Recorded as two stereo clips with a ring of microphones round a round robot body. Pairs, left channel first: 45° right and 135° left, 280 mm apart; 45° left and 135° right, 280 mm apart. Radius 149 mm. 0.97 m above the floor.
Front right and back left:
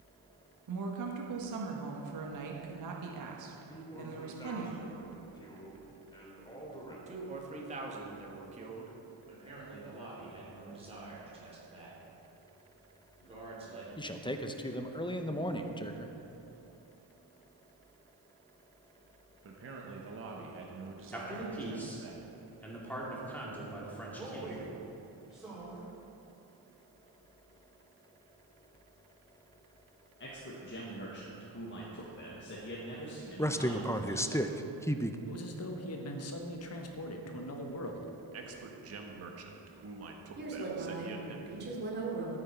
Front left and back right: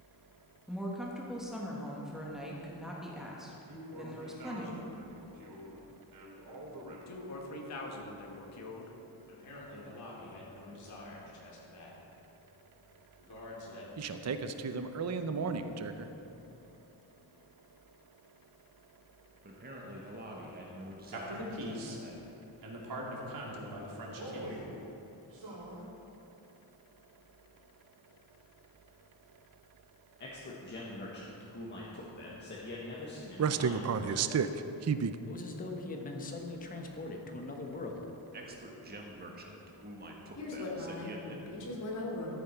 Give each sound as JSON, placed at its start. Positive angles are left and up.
{"t": 0.7, "sound": "a woman speaking", "azimuth_deg": 135, "distance_m": 1.4}
{"t": 3.7, "sound": "a man speaking", "azimuth_deg": -120, "distance_m": 3.0}
{"t": 7.1, "sound": "a man speaking", "azimuth_deg": 70, "distance_m": 1.7}
{"t": 9.3, "sound": "a man speaking", "azimuth_deg": 65, "distance_m": 3.5}
{"t": 14.0, "sound": "a man speaking", "azimuth_deg": -115, "distance_m": 0.7}
{"t": 19.4, "sound": "a man speaking", "azimuth_deg": 170, "distance_m": 1.1}
{"t": 21.1, "sound": "a man speaking", "azimuth_deg": -130, "distance_m": 2.5}
{"t": 24.1, "sound": "a man speaking", "azimuth_deg": -145, "distance_m": 3.5}
{"t": 30.2, "sound": "a man speaking", "azimuth_deg": 0, "distance_m": 1.4}
{"t": 33.4, "sound": "a man speaking", "azimuth_deg": -125, "distance_m": 0.5}
{"t": 35.3, "sound": "a man speaking", "azimuth_deg": -15, "distance_m": 1.3}
{"t": 38.3, "sound": "a man speaking", "azimuth_deg": 170, "distance_m": 1.6}
{"t": 40.4, "sound": "a woman speaking", "azimuth_deg": 80, "distance_m": 2.5}